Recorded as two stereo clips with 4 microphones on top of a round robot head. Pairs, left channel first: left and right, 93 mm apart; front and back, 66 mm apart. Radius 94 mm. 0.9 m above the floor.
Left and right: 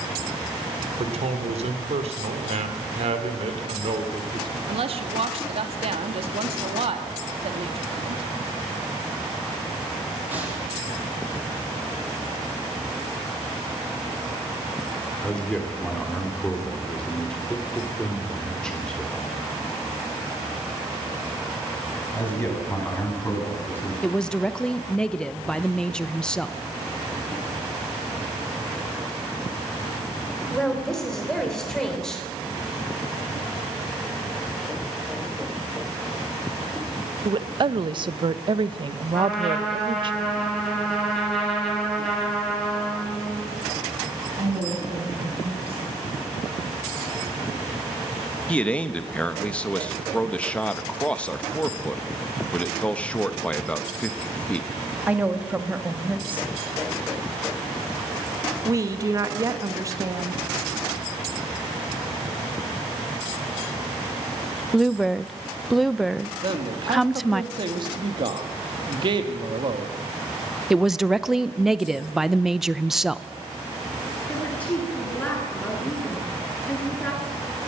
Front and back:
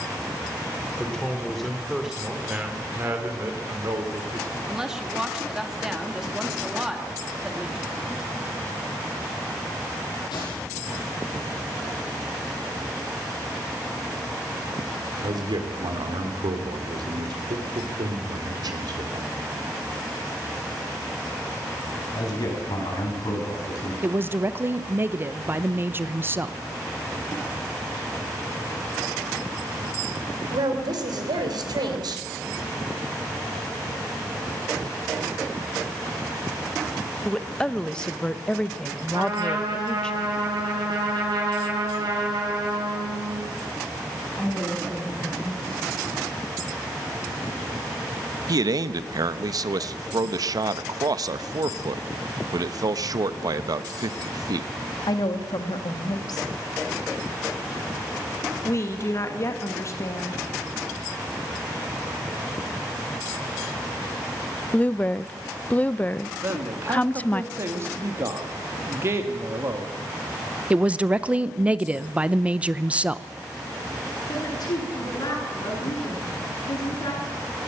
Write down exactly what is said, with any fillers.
The poem was impersonal and had in it a note of defeat. Unless you watch the dust down just once in a while, said Major Pond. As yet, my iron profile is the most hopeful thing the nation saw. As yet, my iron profile. It was directly negative by the Major himself. Well, this is very strange. It would utterly subvert everything and rob her of energy. He had aimed apparently so as to throw the shot across our forefoot, but it fell short by about fifty feet. I know it from her own lips. We do not yet understand. Bluebird, Bluebird, come to my... It was directly negative by the Major himself.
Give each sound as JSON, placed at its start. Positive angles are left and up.
{"t": 1.0, "sound": "a man speaking", "azimuth_deg": -75, "distance_m": 2.5}
{"t": 4.7, "sound": "a woman speaking", "azimuth_deg": -95, "distance_m": 2.0}
{"t": 10.3, "sound": "a gunshot", "azimuth_deg": -15, "distance_m": 8.5}
{"t": 15.2, "sound": "a man speaking", "azimuth_deg": 175, "distance_m": 3.0}
{"t": 22.1, "sound": "a man speaking", "azimuth_deg": 20, "distance_m": 6.5}
{"t": 24.0, "sound": "a woman speaking", "azimuth_deg": 170, "distance_m": 0.9}
{"t": 30.5, "sound": "a woman speaking", "azimuth_deg": 175, "distance_m": 3.5}
{"t": 37.2, "sound": "a woman speaking", "azimuth_deg": -75, "distance_m": 0.9}
{"t": 39.1, "sound": "a trumpet", "azimuth_deg": 180, "distance_m": 6.5}
{"t": 44.4, "sound": "a woman speaking", "azimuth_deg": -65, "distance_m": 6.0}
{"t": 48.5, "sound": "a man speaking", "azimuth_deg": 170, "distance_m": 1.0}
{"t": 55.1, "sound": "a woman speaking", "azimuth_deg": -15, "distance_m": 1.8}
{"t": 58.6, "sound": "a woman speaking", "azimuth_deg": -40, "distance_m": 1.7}
{"t": 64.7, "sound": "a woman speaking", "azimuth_deg": -5, "distance_m": 0.5}
{"t": 66.4, "sound": "a man speaking", "azimuth_deg": -125, "distance_m": 2.0}
{"t": 70.7, "sound": "a woman speaking", "azimuth_deg": -165, "distance_m": 0.7}
{"t": 74.3, "sound": "a woman speaking", "azimuth_deg": 15, "distance_m": 9.5}